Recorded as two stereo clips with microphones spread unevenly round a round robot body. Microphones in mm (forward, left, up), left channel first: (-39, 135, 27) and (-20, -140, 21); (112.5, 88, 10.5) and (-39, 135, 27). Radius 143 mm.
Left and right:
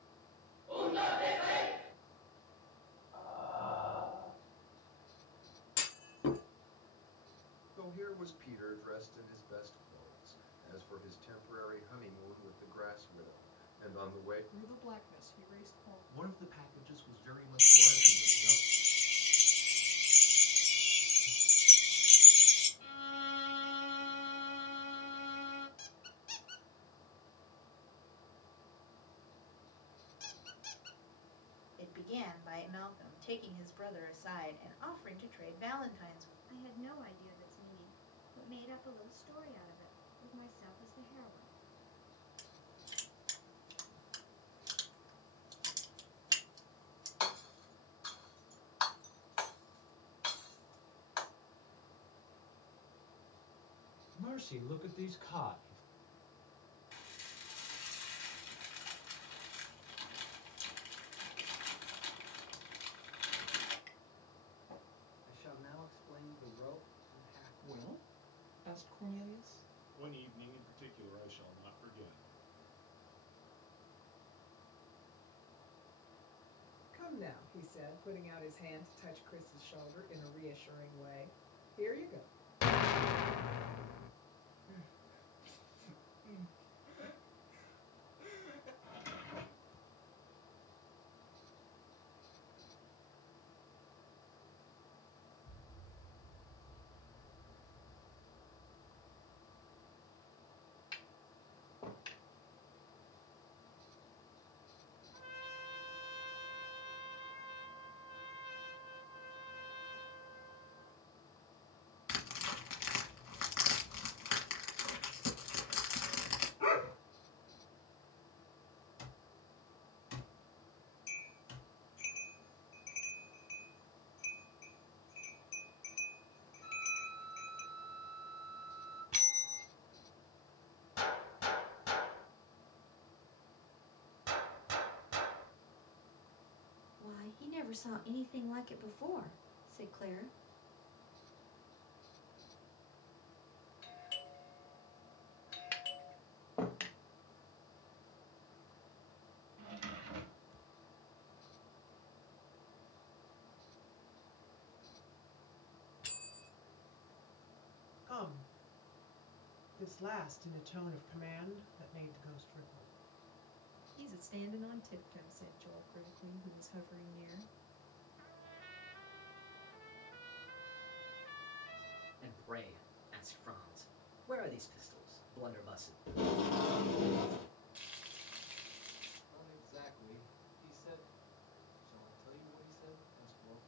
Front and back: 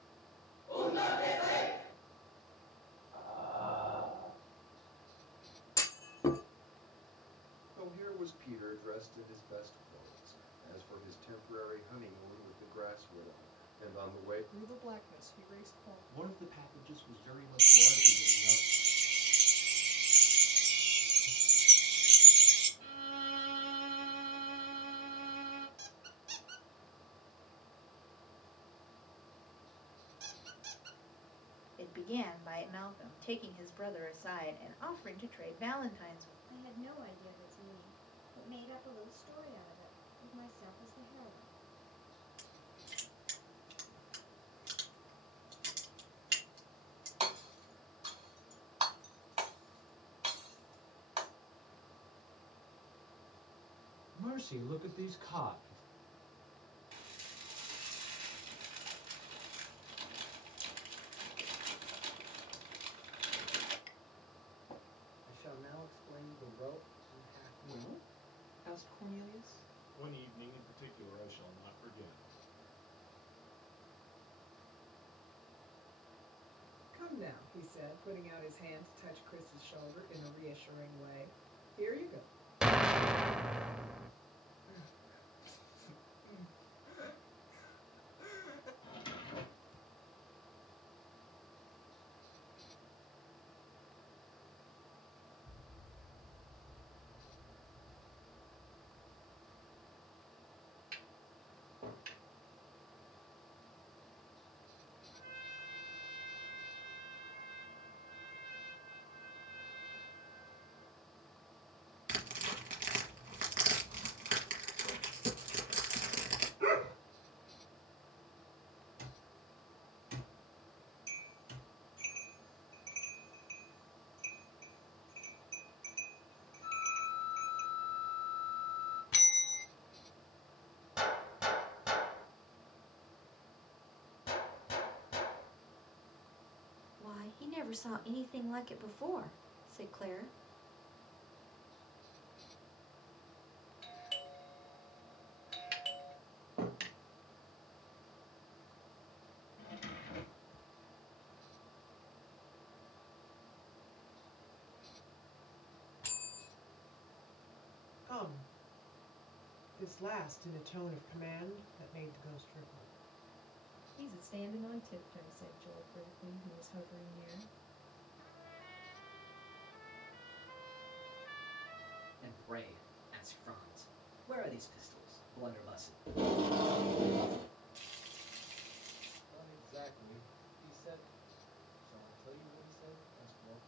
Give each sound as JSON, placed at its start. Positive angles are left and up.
{"t": 0.7, "sound": "a shout", "azimuth_deg": -10, "distance_m": 0.8}
{"t": 3.1, "sound": "breathing", "azimuth_deg": 120, "distance_m": 2.0}
{"t": 5.8, "sound": "a clunk", "azimuth_deg": 50, "distance_m": 0.8}
{"t": 7.8, "sound": "a man speaking", "azimuth_deg": 125, "distance_m": 1.8}
{"t": 14.5, "sound": "a woman speaking", "azimuth_deg": 95, "distance_m": 1.8}
{"t": 16.1, "sound": "a man speaking", "azimuth_deg": 125, "distance_m": 2.0}
{"t": 17.6, "sound": "a drill", "azimuth_deg": 165, "distance_m": 0.7}
{"t": 22.8, "sound": "a violin", "azimuth_deg": 155, "distance_m": 1.9}
{"t": 25.8, "sound": "a squeak", "azimuth_deg": 155, "distance_m": 0.7}
{"t": 31.8, "sound": "a woman speaking", "azimuth_deg": 55, "distance_m": 1.3}
{"t": 36.5, "sound": "a woman speaking", "azimuth_deg": 125, "distance_m": 1.6}
{"t": 42.4, "sound": "crushing", "azimuth_deg": -160, "distance_m": 1.1}
{"t": 47.2, "sound": "hammering", "azimuth_deg": 120, "distance_m": 2.0}
{"t": 54.1, "sound": "a man speaking", "azimuth_deg": 140, "distance_m": 1.5}
{"t": 56.9, "sound": "dishes clattering", "azimuth_deg": 120, "distance_m": 2.0}
{"t": 63.9, "sound": "tapping", "azimuth_deg": 35, "distance_m": 1.0}
{"t": 65.3, "sound": "a man speaking", "azimuth_deg": 105, "distance_m": 2.0}
{"t": 67.6, "sound": "a woman speaking", "azimuth_deg": -85, "distance_m": 0.8}
{"t": 70.0, "sound": "a man speaking", "azimuth_deg": -30, "distance_m": 1.6}
{"t": 76.9, "sound": "a woman speaking", "azimuth_deg": 155, "distance_m": 1.1}
{"t": 82.6, "sound": "an explosion", "azimuth_deg": 75, "distance_m": 0.5}
{"t": 84.7, "sound": "crying", "azimuth_deg": 35, "distance_m": 0.9}
{"t": 88.8, "sound": "a drawer", "azimuth_deg": 15, "distance_m": 0.8}
{"t": 95.5, "sound": "an explosion", "azimuth_deg": 115, "distance_m": 2.5}
{"t": 100.9, "sound": "tapping", "azimuth_deg": 165, "distance_m": 1.9}
{"t": 105.1, "sound": "a trumpet", "azimuth_deg": -155, "distance_m": 1.1}
{"t": 112.1, "sound": "tearing paper", "azimuth_deg": 125, "distance_m": 1.3}
{"t": 116.6, "sound": "a dog barking", "azimuth_deg": 165, "distance_m": 1.7}
{"t": 119.0, "sound": "an alarm clock", "azimuth_deg": 140, "distance_m": 1.3}
{"t": 121.1, "sound": "a bell", "azimuth_deg": 120, "distance_m": 2.5}
{"t": 126.6, "sound": "a flute", "azimuth_deg": -175, "distance_m": 2.0}
{"t": 129.1, "sound": "a bell", "azimuth_deg": -20, "distance_m": 0.5}
{"t": 131.0, "sound": "a gunshot", "azimuth_deg": 75, "distance_m": 1.8}
{"t": 134.3, "sound": "a gunshot", "azimuth_deg": -75, "distance_m": 0.9}
{"t": 137.0, "sound": "a woman speaking", "azimuth_deg": 70, "distance_m": 1.0}
{"t": 143.8, "sound": "a doorbell", "azimuth_deg": 70, "distance_m": 1.8}
{"t": 145.7, "sound": "tapping", "azimuth_deg": 175, "distance_m": 0.9}
{"t": 149.6, "sound": "a drawer", "azimuth_deg": -45, "distance_m": 0.5}
{"t": 156.0, "sound": "a bell", "azimuth_deg": 55, "distance_m": 1.7}
{"t": 158.1, "sound": "a woman speaking", "azimuth_deg": 50, "distance_m": 1.7}
{"t": 164.0, "sound": "a woman speaking", "azimuth_deg": -115, "distance_m": 1.2}
{"t": 168.2, "sound": "a trumpet", "azimuth_deg": -100, "distance_m": 0.9}
{"t": 172.2, "sound": "a man speaking", "azimuth_deg": -160, "distance_m": 1.4}
{"t": 176.1, "sound": "tape being pulled", "azimuth_deg": 110, "distance_m": 1.9}
{"t": 177.8, "sound": "frying", "azimuth_deg": -170, "distance_m": 0.8}
{"t": 179.3, "sound": "a man speaking", "azimuth_deg": 100, "distance_m": 2.0}